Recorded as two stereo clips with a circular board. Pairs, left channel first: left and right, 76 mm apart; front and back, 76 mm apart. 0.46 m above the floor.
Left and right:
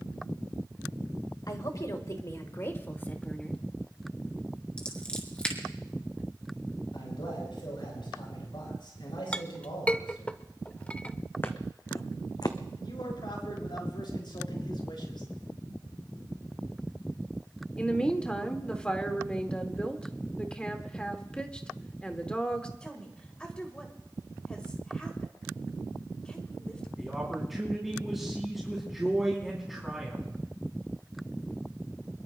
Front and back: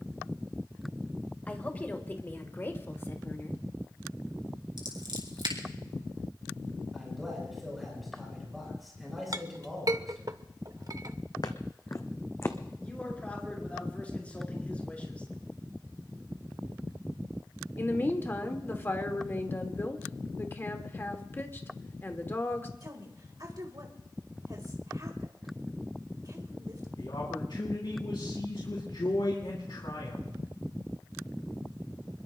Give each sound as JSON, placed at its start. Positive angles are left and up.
{"t": 1.5, "sound": "a woman speaking", "azimuth_deg": 70, "distance_m": 2.0}
{"t": 4.8, "sound": "scissors", "azimuth_deg": 165, "distance_m": 4.0}
{"t": 6.9, "sound": "a man speaking", "azimuth_deg": 90, "distance_m": 9.5}
{"t": 9.3, "sound": "a clink", "azimuth_deg": 160, "distance_m": 0.7}
{"t": 11.4, "sound": "footsteps", "azimuth_deg": 30, "distance_m": 1.1}
{"t": 12.8, "sound": "a man speaking", "azimuth_deg": 75, "distance_m": 6.0}
{"t": 17.8, "sound": "a woman speaking", "azimuth_deg": 25, "distance_m": 1.4}
{"t": 22.8, "sound": "a woman speaking", "azimuth_deg": 165, "distance_m": 2.0}
{"t": 27.0, "sound": "a man speaking", "azimuth_deg": -5, "distance_m": 3.0}